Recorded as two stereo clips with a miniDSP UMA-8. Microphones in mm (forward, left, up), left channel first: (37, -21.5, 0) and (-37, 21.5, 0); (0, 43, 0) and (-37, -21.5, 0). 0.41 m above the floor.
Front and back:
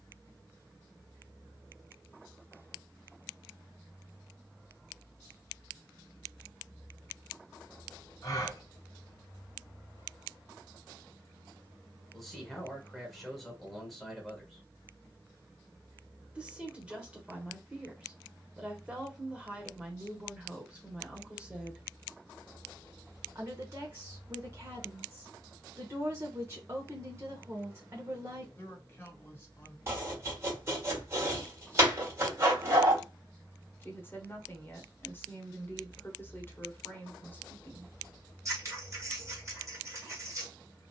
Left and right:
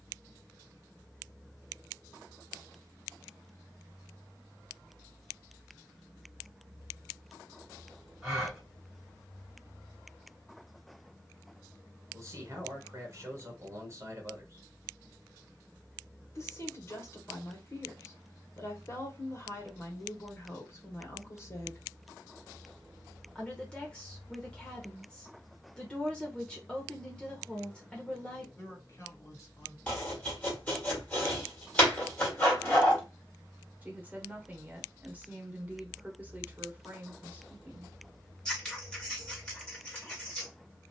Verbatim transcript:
We'll see how our craft shows up alongside of others. This seemed to justify my fears, but I fell from the height of my newborn hopes when my uncle said, "Under the decks were the cabins, the doors of which opened into the hold and were light." There are countless un- She had said nothing yet, and seemed indeed purposely to refrain from speaking.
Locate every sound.
8.2 s a gasp: 40° right, 1.8 m
12.1 s a man speaking: 120° right, 1.3 m
16.4 s a woman speaking: 80° left, 1.2 m
23.4 s a woman speaking: 130° left, 0.9 m
28.6 s a man speaking: 30° left, 1.6 m
29.9 s chopping: 120° left, 1.6 m
33.8 s a woman speaking: 70° right, 1.0 m
38.5 s scissors: 130° left, 1.7 m